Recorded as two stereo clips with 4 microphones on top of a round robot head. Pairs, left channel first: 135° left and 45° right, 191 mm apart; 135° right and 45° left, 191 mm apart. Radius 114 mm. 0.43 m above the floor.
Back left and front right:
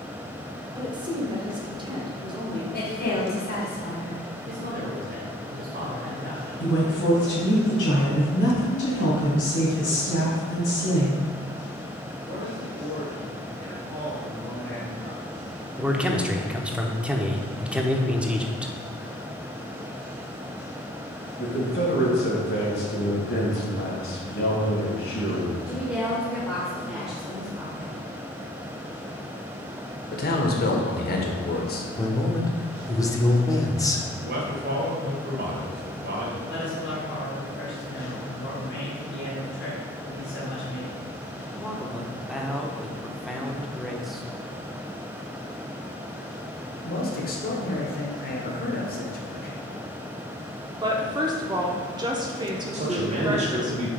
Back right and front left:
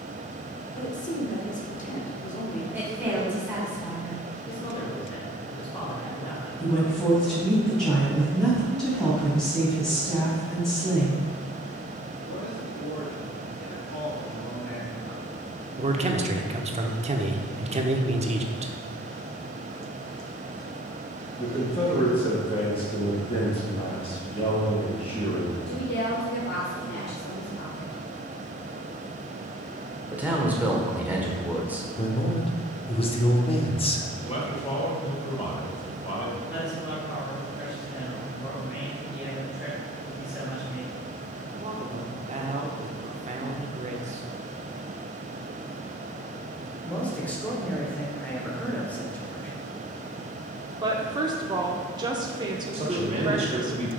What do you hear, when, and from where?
0.7 s a woman speaking: 105° right, 1.5 m
2.7 s a woman speaking: 125° left, 2 m
4.5 s a woman speaking: 80° right, 2.5 m
6.6 s a woman speaking: 140° left, 3 m
12.2 s a man speaking: 120° right, 2.5 m
15.8 s a man speaking: 35° left, 0.8 m
21.4 s a man speaking: 165° left, 2.5 m
25.7 s a woman speaking: 130° right, 1.3 m
30.1 s a man speaking: 125° left, 1.4 m
32.0 s a man speaking: 165° right, 1.0 m
34.2 s a man speaking: 80° right, 1.8 m
36.5 s a man speaking: 130° left, 2.5 m
41.5 s a man speaking: 40° left, 1.0 m
46.8 s a man speaking: 145° left, 1.5 m
50.8 s a woman speaking: straight ahead, 0.8 m
52.7 s a man speaking: straight ahead, 1.3 m